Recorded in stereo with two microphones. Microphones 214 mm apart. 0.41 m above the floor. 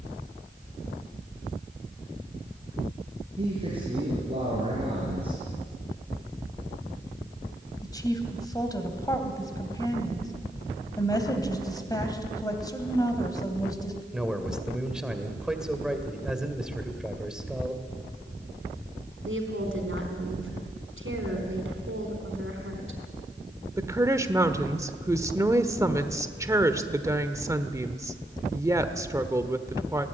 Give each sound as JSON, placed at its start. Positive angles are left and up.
{"t": 3.4, "sound": "a man speaking", "side_deg": -25, "distance_m": 5.5}
{"t": 7.8, "sound": "a woman speaking", "side_deg": 20, "distance_m": 2.5}
{"t": 14.1, "sound": "a man speaking", "side_deg": -5, "distance_m": 2.0}
{"t": 19.2, "sound": "a woman speaking", "side_deg": -75, "distance_m": 4.0}
{"t": 23.8, "sound": "a woman speaking", "side_deg": -15, "distance_m": 1.1}